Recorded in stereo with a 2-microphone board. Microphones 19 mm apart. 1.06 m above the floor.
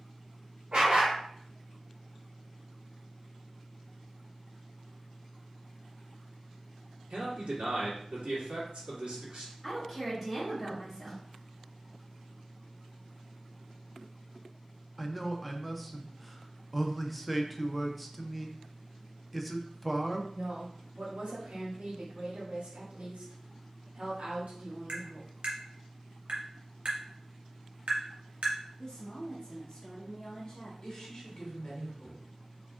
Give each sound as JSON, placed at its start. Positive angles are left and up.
{"t": 0.7, "sound": "a dog barking", "side_deg": -55, "distance_m": 1.8}
{"t": 7.1, "sound": "a man speaking", "side_deg": -80, "distance_m": 2.5}
{"t": 9.6, "sound": "a woman speaking", "side_deg": -10, "distance_m": 2.0}
{"t": 11.1, "sound": "a snare drum", "side_deg": 5, "distance_m": 0.8}
{"t": 15.0, "sound": "a man speaking", "side_deg": -5, "distance_m": 0.5}
{"t": 20.3, "sound": "a woman speaking", "side_deg": -85, "distance_m": 1.8}
{"t": 24.9, "sound": "tapping", "side_deg": -60, "distance_m": 1.2}
{"t": 28.8, "sound": "a woman speaking", "side_deg": 45, "distance_m": 0.8}
{"t": 30.8, "sound": "a woman speaking", "side_deg": 40, "distance_m": 2.0}